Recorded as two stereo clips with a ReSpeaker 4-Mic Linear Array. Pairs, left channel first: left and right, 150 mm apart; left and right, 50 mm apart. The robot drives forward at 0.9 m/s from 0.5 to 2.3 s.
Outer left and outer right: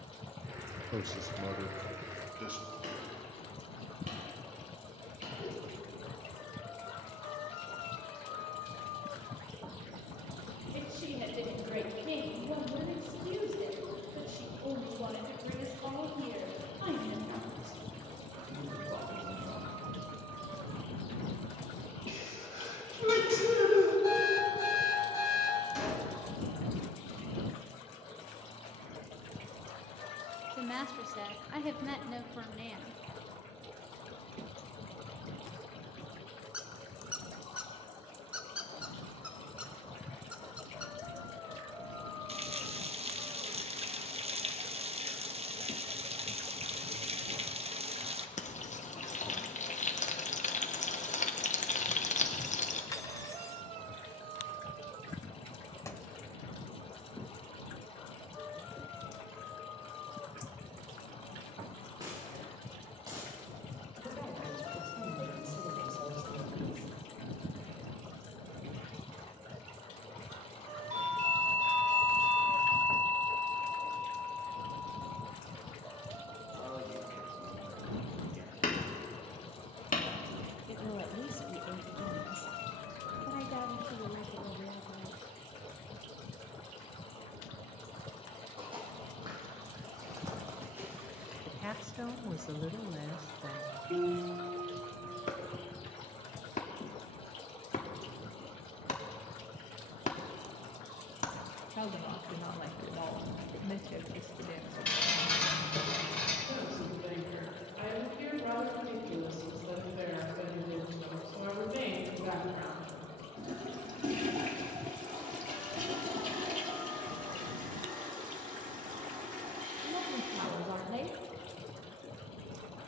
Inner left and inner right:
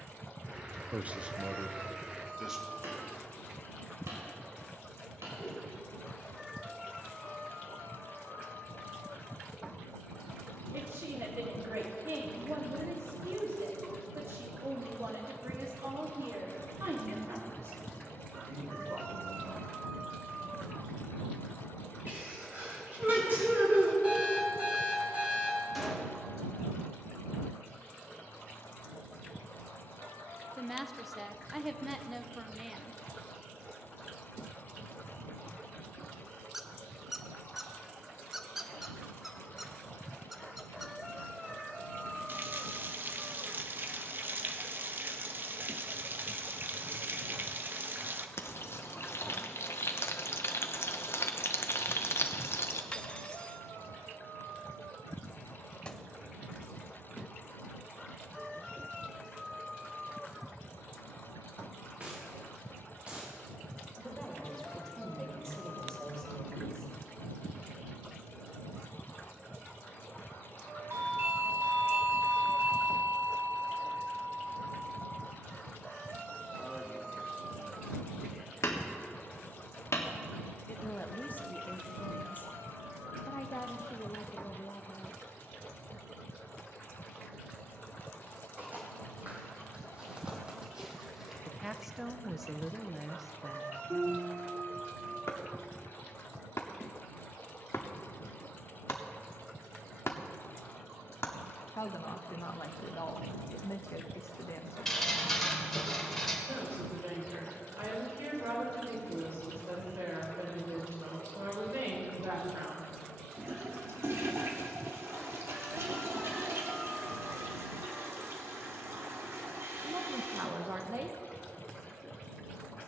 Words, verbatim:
versus motor. Just if she had been in great pain, one would have excused it, but she only wanted to bring us all here. I know not. The master said, I have met no firm man. Capstone was a little less than Caldemots do not like it at all. It mistakes this for dancing. Thanks, Mister Banker. I appear rather ridiculous instead of fair than it is so, so I remain in the background. Lovely flowers, aren't they?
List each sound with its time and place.
0.9 s a man speaking: 30° right (ahead or behind), 0.5 m; by 2.7 s 10° right (ahead or behind), 1.5 m
2.8 s hammering: 70° right (ahead or behind), 4.5 m
5.4 s a whoosh: 30° left (ahead or behind), 2.5 m
10.7 s a woman speaking: 65° right (ahead or behind), 3 m
17.3 s a man speaking: 60° right (ahead or behind), 4.5 m
22.1 s a sneeze: 45° right (ahead or behind), 3.5 m
24.0 s an alarm clock: 25° right (ahead or behind), 5.5 m
25.8 s a gunshot: 5° right (ahead or behind), 2.5 m
30.6 s a woman speaking: centre (ahead or behind), 0.7 m
36.5 s a squeak: 10° right (ahead or behind), 0.9 m
42.3 s a running tap: 45° right (ahead or behind), 0.7 m
48.4 s frying: 60° left (ahead or behind), 0.8 m
52.9 s cutlery clinking: 25° left (ahead or behind), 0.7 m
55.9 s a thud: 20° left (ahead or behind), 1.0 m
62.0 s a dropped coin: 30° right (ahead or behind), 6 m
64.0 s a woman speaking: 5° left (ahead or behind), 4.5 m
70.9 s a doorbell: 55° right (ahead or behind), 1.9 m
76.5 s a man speaking: 10° right (ahead or behind), 3 m
78.6 s hammering: 80° left, 1.6 m
80.7 s a woman speaking: 40° left (ahead or behind), 0.9 m
83.3 s a woman speaking: 70° left (ahead or behind), 0.7 m
88.6 s footsteps: 40° right (ahead or behind), 3 m; by 91.3 s 10° right (ahead or behind), 2.5 m
91.5 s a woman speaking: 5° right (ahead or behind), 0.7 m
93.9 s a piano: 45° right (ahead or behind), 2.5 m
95.3 s chopping: 60° left (ahead or behind), 1.2 m
101.8 s a woman speaking: 70° left (ahead or behind), 1.0 m
104.8 s dripping: 10° left (ahead or behind), 2.5 m
106.5 s a woman speaking: 65° right (ahead or behind), 4 m
113.4 s a toilet flushing: 65° right (ahead or behind), 1.7 m
119.8 s a woman speaking: 45° right (ahead or behind), 1.1 m